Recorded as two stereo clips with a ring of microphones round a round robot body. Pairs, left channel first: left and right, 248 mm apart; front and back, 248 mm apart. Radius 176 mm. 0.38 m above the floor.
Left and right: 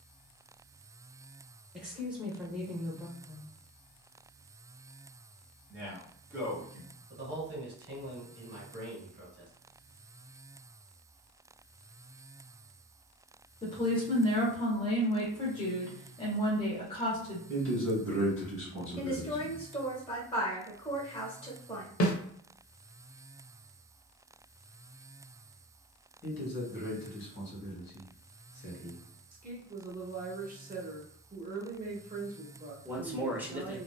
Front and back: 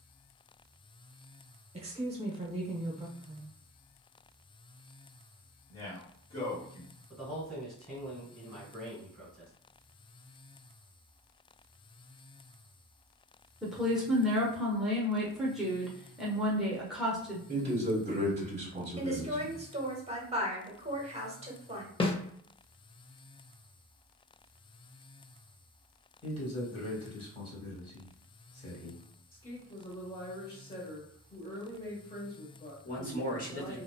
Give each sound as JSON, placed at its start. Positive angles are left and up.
{"t": 1.7, "sound": "a woman speaking", "azimuth_deg": -170, "distance_m": 0.9}
{"t": 5.7, "sound": "a man speaking", "azimuth_deg": -20, "distance_m": 1.3}
{"t": 7.1, "sound": "a man speaking", "azimuth_deg": -90, "distance_m": 1.5}
{"t": 13.6, "sound": "a woman speaking", "azimuth_deg": 95, "distance_m": 0.8}
{"t": 17.5, "sound": "a man speaking", "azimuth_deg": 145, "distance_m": 1.6}
{"t": 19.0, "sound": "a woman speaking", "azimuth_deg": 140, "distance_m": 1.1}
{"t": 22.0, "sound": "a snare drum", "azimuth_deg": 70, "distance_m": 0.7}
{"t": 26.2, "sound": "a man speaking", "azimuth_deg": 65, "distance_m": 1.8}
{"t": 29.3, "sound": "a woman speaking", "azimuth_deg": -60, "distance_m": 1.0}
{"t": 32.9, "sound": "a man speaking", "azimuth_deg": -10, "distance_m": 0.9}